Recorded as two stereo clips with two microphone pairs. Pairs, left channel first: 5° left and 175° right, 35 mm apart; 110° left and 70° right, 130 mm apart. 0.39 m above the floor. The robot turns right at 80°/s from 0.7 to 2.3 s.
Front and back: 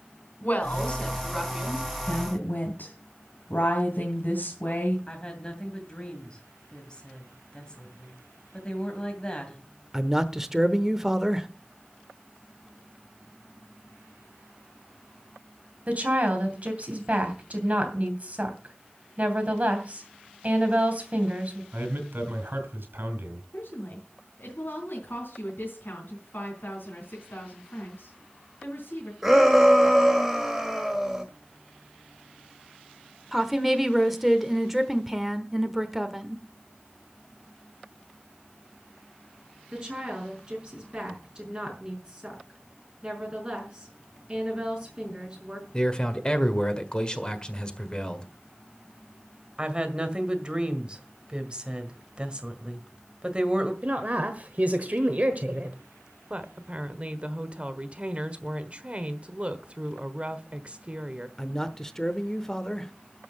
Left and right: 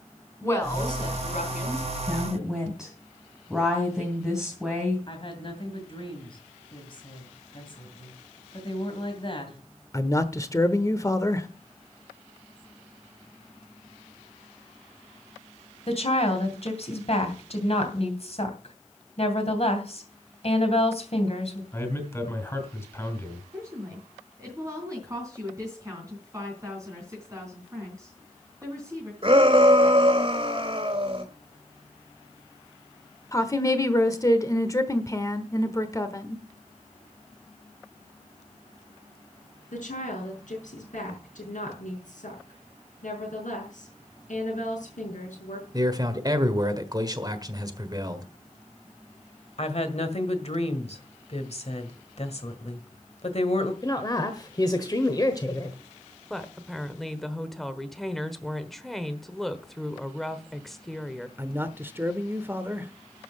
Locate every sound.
0.4 s a woman speaking: 35° left, 3 m; by 1.9 s 130° left, 3 m
2.1 s a woman speaking: 5° right, 2.5 m; by 5.0 s 10° left, 2.5 m
5.1 s a woman speaking: 60° left, 2.5 m
9.9 s a man speaking: 110° left, 0.9 m
15.9 s a woman speaking: 135° left, 3 m
21.7 s a man speaking: 175° left, 3 m
23.5 s a woman speaking: 10° right, 3.5 m
29.2 s a shout: 100° right, 1.7 m
33.3 s a woman speaking: 95° left, 1.3 m
39.7 s a woman speaking: 115° left, 6 m
45.7 s a man speaking: 40° right, 1.5 m
49.6 s a woman speaking: 120° left, 1.6 m
53.8 s a woman speaking: 160° left, 1.2 m
56.3 s a woman speaking: 165° right, 1.1 m
61.4 s a man speaking: 35° right, 0.9 m